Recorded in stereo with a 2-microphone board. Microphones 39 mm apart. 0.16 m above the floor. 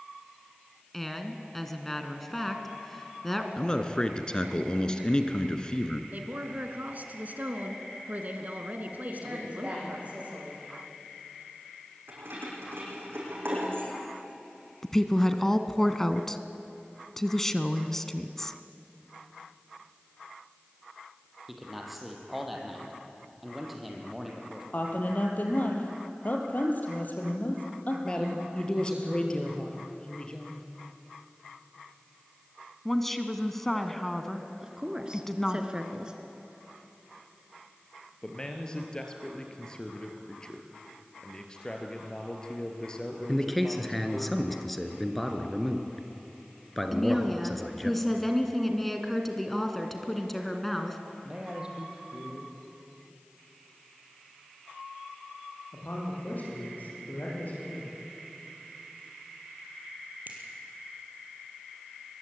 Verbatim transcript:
And, as a matter of fact, that I'm not afraid to tackle almost any kind of fever. They bore her across to the stone where they had already placed a little note for her. The people had all poured out to the show in the streets. He could not sleep all that night and went to him the morning before. Often enough in life, help comes to us when we most Madam, you do us a great deal of honor, he rejoined. Once she was inside, however, of course, it did not, said Freckles. But man is a desperately conservative creature, and the extravagant novelty of this outrage... And the case has had, in some instances, been bodily removed. By the Morlocks, as I judge. Who says anything it may occur to the author to put into her mouth. May I speak freely? Upon the first instance, the right is given.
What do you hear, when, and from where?
0.9 s a woman speaking: 5° left (ahead or behind), 2 m
3.6 s a man speaking: 25° left (ahead or behind), 1.7 m
6.1 s a woman speaking: 45° right (ahead or behind), 2 m
9.0 s a woman speaking: 35° right (ahead or behind), 8.5 m
12.1 s keys jangling: 75° right (ahead or behind), 7.5 m
14.8 s a woman speaking: 10° left (ahead or behind), 1.1 m
21.5 s a man speaking: 5° right (ahead or behind), 4.5 m
24.7 s a woman speaking: 50° left (ahead or behind), 4 m
28.0 s a man speaking: 25° left (ahead or behind), 3.5 m
32.9 s a woman speaking: 10° left (ahead or behind), 1.4 m
34.6 s a woman speaking: 20° right (ahead or behind), 2 m
38.2 s a man speaking: 20° left (ahead or behind), 3 m
43.3 s a man speaking: centre (ahead or behind), 2 m
46.9 s a woman speaking: 5° left (ahead or behind), 2 m
51.2 s a man speaking: 25° right (ahead or behind), 5 m
55.7 s a man speaking: 45° left (ahead or behind), 9.5 m
60.3 s a finger snap: 55° right (ahead or behind), 5 m